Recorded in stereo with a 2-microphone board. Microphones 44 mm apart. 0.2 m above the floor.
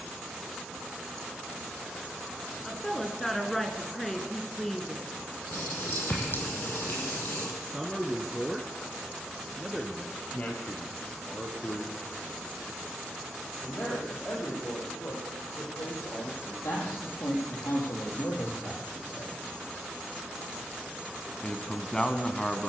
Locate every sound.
2.6 s a woman speaking: 10° left (ahead or behind), 2.5 m
5.5 s a running tap: 55° left (ahead or behind), 5 m
7.6 s a man speaking: 10° right (ahead or behind), 2.5 m
10.3 s a man speaking: 35° left (ahead or behind), 5 m
13.6 s a man speaking: 55° left (ahead or behind), 9.5 m
16.6 s a man speaking: 80° left, 9.5 m
21.4 s a man speaking: 15° left (ahead or behind), 2 m